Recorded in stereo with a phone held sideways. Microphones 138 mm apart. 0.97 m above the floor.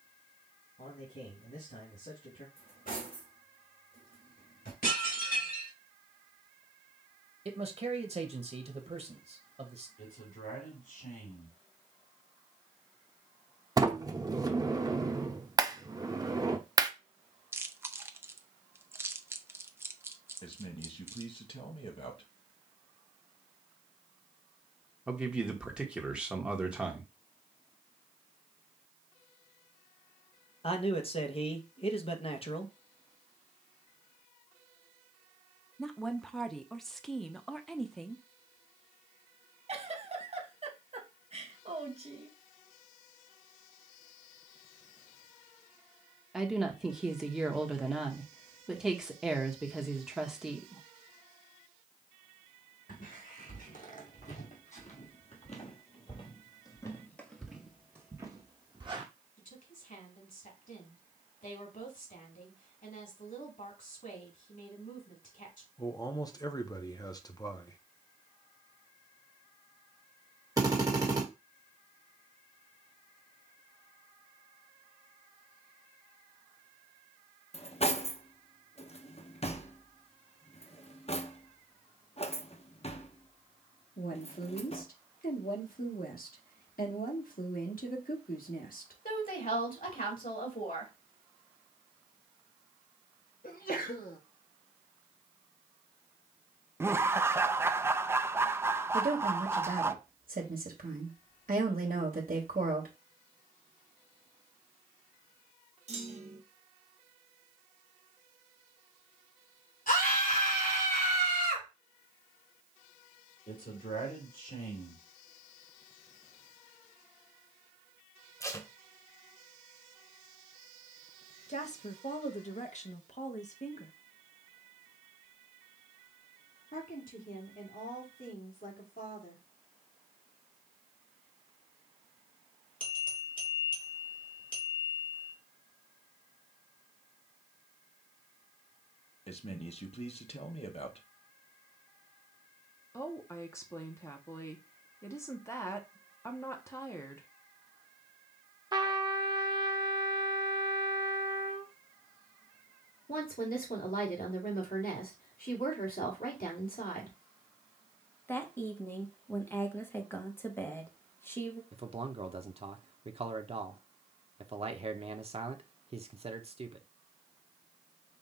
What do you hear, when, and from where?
0.8 s a man speaking: 55° left (ahead or behind), 2 m
2.6 s cutlery clinking: 70° left (ahead or behind), 2 m
4.8 s dishes clattering: 85° left, 3 m
7.5 s a man speaking: 50° right (ahead or behind), 1.0 m
10.0 s a man speaking: 70° left (ahead or behind), 3.5 m
13.8 s a sliding door: 25° right (ahead or behind), 0.6 m
15.6 s a clap: 25° right (ahead or behind), 0.6 m
17.5 s chewing: 15° right (ahead or behind), 0.5 m
20.4 s a man speaking: 40° left (ahead or behind), 1.4 m
25.1 s a man speaking: 10° right (ahead or behind), 1.1 m
30.6 s a man speaking: 40° left (ahead or behind), 0.8 m
35.8 s a woman speaking: centre (ahead or behind), 0.5 m
39.7 s a giggle: 45° right (ahead or behind), 1.0 m
46.3 s a woman speaking: 5° right (ahead or behind), 1.1 m
52.9 s footsteps: 70° left (ahead or behind), 3 m; by 59.0 s 35° right (ahead or behind), 1.7 m
59.4 s a woman speaking: 65° left (ahead or behind), 2 m
65.8 s a man speaking: 25° left (ahead or behind), 0.7 m
70.6 s a drill: 25° right (ahead or behind), 1.5 m
77.5 s cutlery clinking: 45° left (ahead or behind), 0.6 m
84.0 s a woman speaking: 80° left, 1.4 m
89.0 s a woman speaking: 70° left (ahead or behind), 2.5 m
93.4 s a sneeze: 80° left, 1.4 m
96.8 s laughter: 15° right (ahead or behind), 0.6 m
98.9 s a woman speaking: 75° right (ahead or behind), 1.2 m
105.9 s a clunk: 50° right (ahead or behind), 1.1 m
109.9 s a scream: 75° left (ahead or behind), 1.9 m
113.5 s a man speaking: 80° left, 2.5 m
118.4 s tape being pulled: 20° left (ahead or behind), 0.7 m
121.5 s a woman speaking: 55° left (ahead or behind), 0.9 m
126.7 s a woman speaking: 80° left, 2 m
132.8 s a bell: 80° left, 3 m
139.3 s a man speaking: 45° left (ahead or behind), 0.8 m
142.9 s a woman speaking: 20° left (ahead or behind), 0.8 m
148.7 s a trumpet: 30° right (ahead or behind), 0.6 m
153.1 s a woman speaking: 80° left, 2 m
158.3 s a woman speaking: 15° left (ahead or behind), 1.0 m
161.7 s a man speaking: 45° right (ahead or behind), 0.6 m